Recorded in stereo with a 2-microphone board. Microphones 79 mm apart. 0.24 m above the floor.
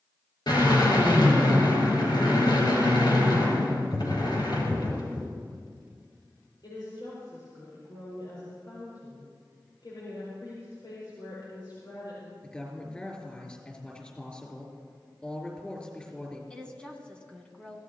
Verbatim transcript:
It is just as good grown as a fountain, giving it a free space where it can spread. The government verifies, as much as possible, all reports before they It is just as good grown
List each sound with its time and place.
0.5 s a drill: 70° left (ahead or behind), 5 m
6.6 s a woman speaking: 65° left (ahead or behind), 6 m
12.4 s a woman speaking: 15° left (ahead or behind), 4.5 m
16.5 s a woman speaking: 15° left (ahead or behind), 1.9 m